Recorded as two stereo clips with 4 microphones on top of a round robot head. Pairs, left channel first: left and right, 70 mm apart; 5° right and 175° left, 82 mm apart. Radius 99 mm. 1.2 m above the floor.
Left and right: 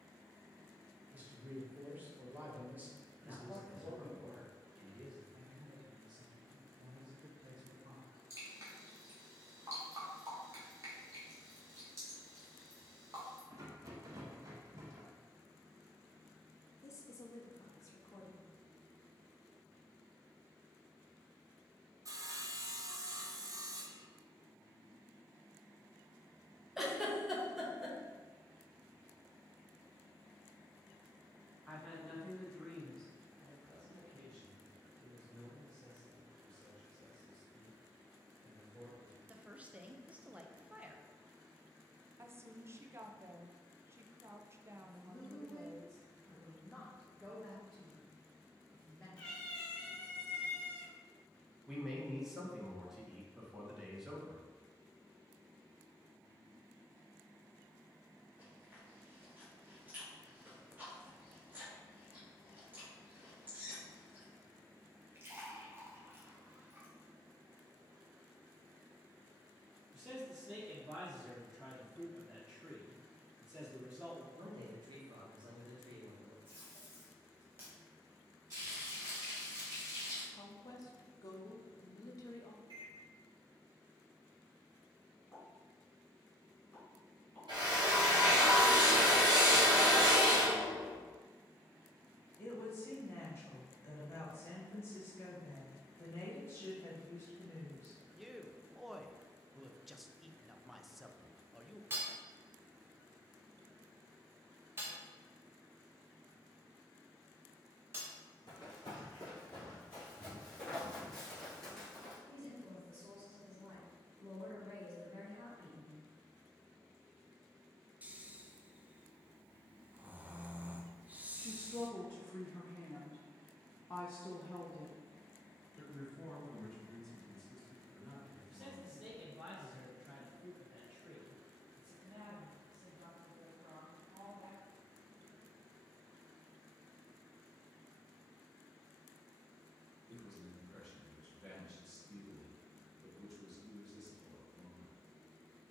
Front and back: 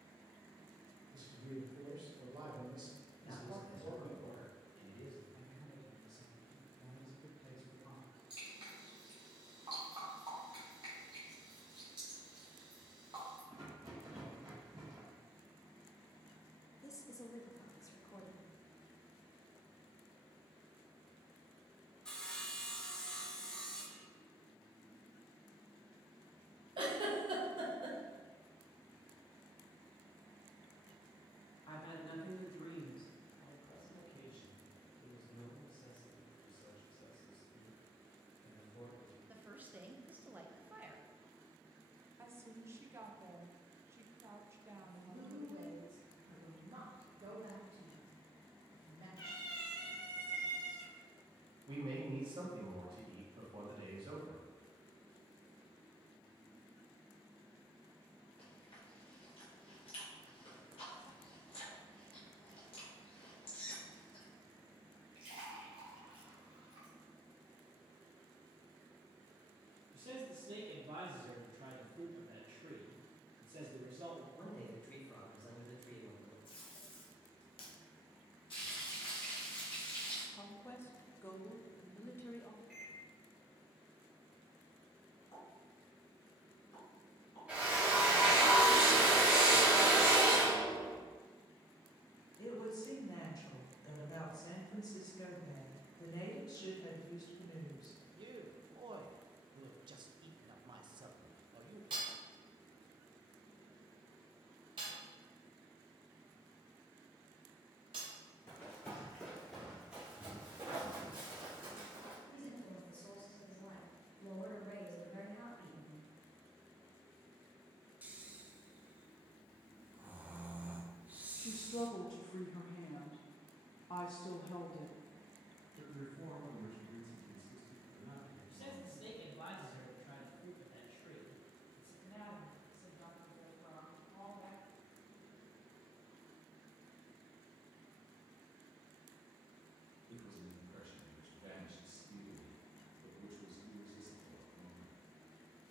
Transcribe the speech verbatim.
This is read, of course, for live on this. This is a court report. It is. That is a good place for God. This is a LibriVox recording. I've had nothing but dreams. On the present occasion, there is no necessity for such excessive speed and authority. The first thing is to light the fire. As soon as she got there, she crouched down among the windows. I will not go out to you. Now. We may need something more to eat before the day is over. Since the snake advises her to try the fruit of that tree, it says the result. One day the tree frog was under the tree in the woods. Conquest, gold, military honor. It would seem natural that about San Francisco Bay, the natives should have used canoes. You, boy, who have just eaten up my supper. Are you? He's influenced the sources of his life, lowered or raised a very happy in him. She struggled to free her hand. I still held it. The reform from which reason consisted or not. Since the snake advises her to try the fruit of that tree, it's an anatomy, said Doctor Wolfram, all that. It was an impression which vanished speedily, but which was irresistible at the moment.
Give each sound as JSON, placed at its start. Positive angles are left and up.
{"t": 1.1, "sound": "a man speaking", "azimuth_deg": -155, "distance_m": 1.5}
{"t": 3.2, "sound": "a man speaking", "azimuth_deg": -10, "distance_m": 1.2}
{"t": 5.3, "sound": "a man speaking", "azimuth_deg": -80, "distance_m": 0.8}
{"t": 8.3, "sound": "dripping", "azimuth_deg": -135, "distance_m": 1.0}
{"t": 13.5, "sound": "a rattle", "azimuth_deg": -125, "distance_m": 0.5}
{"t": 16.8, "sound": "a woman speaking", "azimuth_deg": 45, "distance_m": 0.6}
{"t": 22.1, "sound": "sawing", "azimuth_deg": -85, "distance_m": 0.6}
{"t": 26.8, "sound": "a giggle", "azimuth_deg": -175, "distance_m": 1.1}
{"t": 31.7, "sound": "a woman speaking", "azimuth_deg": 5, "distance_m": 1.2}
{"t": 33.4, "sound": "a man speaking", "azimuth_deg": 10, "distance_m": 1.8}
{"t": 39.3, "sound": "a woman speaking", "azimuth_deg": -140, "distance_m": 0.5}
{"t": 42.2, "sound": "a woman speaking", "azimuth_deg": -135, "distance_m": 0.6}
{"t": 44.8, "sound": "a woman speaking", "azimuth_deg": 170, "distance_m": 1.1}
{"t": 49.2, "sound": "a cat meowing", "azimuth_deg": 10, "distance_m": 1.9}
{"t": 51.7, "sound": "a man speaking", "azimuth_deg": -175, "distance_m": 1.6}
{"t": 58.4, "sound": "chewing", "azimuth_deg": -20, "distance_m": 1.4}
{"t": 65.2, "sound": "a splash", "azimuth_deg": -145, "distance_m": 0.8}
{"t": 69.9, "sound": "a man speaking", "azimuth_deg": -170, "distance_m": 1.7}
{"t": 74.3, "sound": "a man speaking", "azimuth_deg": -80, "distance_m": 1.1}
{"t": 76.5, "sound": "tape being pulled", "azimuth_deg": -25, "distance_m": 0.6}
{"t": 78.5, "sound": "frying", "azimuth_deg": -35, "distance_m": 1.9}
{"t": 80.3, "sound": "a woman speaking", "azimuth_deg": 55, "distance_m": 0.7}
{"t": 82.7, "sound": "a microwave", "azimuth_deg": -95, "distance_m": 1.2}
{"t": 85.3, "sound": "a pop", "azimuth_deg": 25, "distance_m": 2.0}
{"t": 87.5, "sound": "a drill", "azimuth_deg": -110, "distance_m": 1.3}
{"t": 92.4, "sound": "a woman speaking", "azimuth_deg": 30, "distance_m": 1.3}
{"t": 98.2, "sound": "a man speaking", "azimuth_deg": 180, "distance_m": 0.6}
{"t": 101.9, "sound": "hammering", "azimuth_deg": -145, "distance_m": 0.6}
{"t": 108.5, "sound": "running footsteps", "azimuth_deg": 40, "distance_m": 1.3}
{"t": 112.3, "sound": "a woman speaking", "azimuth_deg": -30, "distance_m": 1.8}
{"t": 118.0, "sound": "snoring", "azimuth_deg": -135, "distance_m": 0.6}
{"t": 121.3, "sound": "a woman speaking", "azimuth_deg": 20, "distance_m": 0.6}
{"t": 125.8, "sound": "a man speaking", "azimuth_deg": 170, "distance_m": 1.6}
{"t": 128.5, "sound": "a man speaking", "azimuth_deg": -10, "distance_m": 1.4}
{"t": 132.0, "sound": "a woman speaking", "azimuth_deg": -65, "distance_m": 1.5}
{"t": 140.1, "sound": "a man speaking", "azimuth_deg": 180, "distance_m": 1.6}